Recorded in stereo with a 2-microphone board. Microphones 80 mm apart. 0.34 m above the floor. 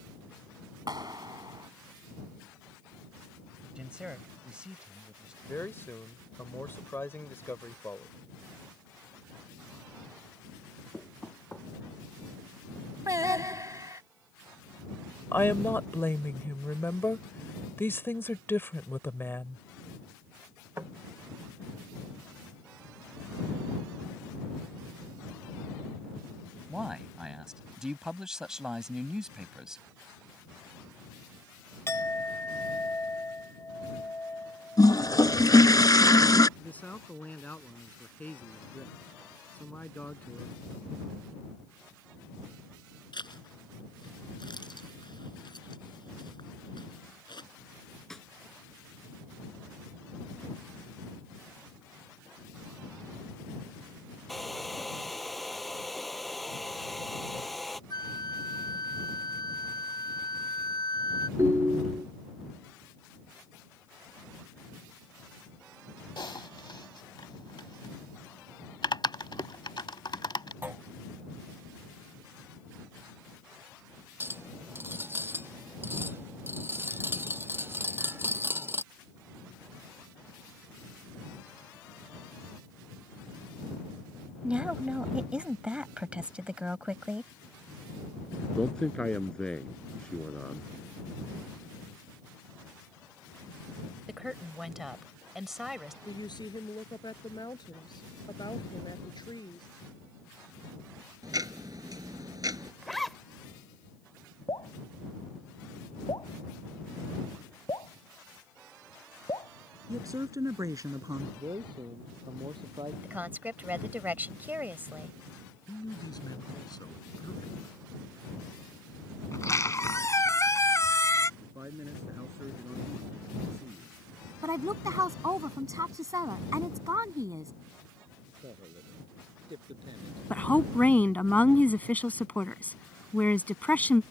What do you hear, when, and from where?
0.9 s a clap: 60° right (ahead or behind)
3.8 s a man speaking: 15° right (ahead or behind)
5.4 s a man speaking: 30° left (ahead or behind)
10.9 s knocking: 15° left (ahead or behind)
13.1 s singing: 45° right (ahead or behind)
15.3 s a woman speaking: 30° left (ahead or behind)
20.8 s knocking: 35° right (ahead or behind)
26.7 s a man speaking: 5° right (ahead or behind)
31.9 s a clink: 30° left (ahead or behind)
34.8 s a toilet flushing: 50° left (ahead or behind)
36.6 s a man speaking: 20° left (ahead or behind)
43.1 s a zipper: 70° left (ahead or behind)
48.1 s a snare drum: 5° left (ahead or behind)
54.3 s a hair dryer: centre (ahead or behind)
57.9 s a flute: 60° left (ahead or behind)
61.4 s a ringtone: 40° right (ahead or behind)
66.2 s typing on a keyboard: 65° left (ahead or behind)
70.6 s a clunk: 25° right (ahead or behind)
74.2 s a clink: 30° right (ahead or behind)
84.4 s a woman speaking: 15° right (ahead or behind)
88.6 s a man speaking: 10° left (ahead or behind)
94.1 s a woman speaking: 5° right (ahead or behind)
96.0 s a woman speaking: 65° left (ahead or behind)
101.2 s ticking: 50° right (ahead or behind)
102.8 s a zipper: centre (ahead or behind)
104.5 s dripping: 70° left (ahead or behind)
109.9 s a woman speaking: 45° right (ahead or behind)
111.4 s a man speaking: 70° right (ahead or behind)
113.0 s a woman speaking: 25° right (ahead or behind)
115.7 s a man speaking: 55° left (ahead or behind)
119.3 s a squeak: 40° left (ahead or behind)
121.4 s a man speaking: 35° right (ahead or behind)
124.4 s a woman speaking: 45° right (ahead or behind)
128.3 s a man speaking: 80° right
130.3 s a woman speaking: 20° left (ahead or behind)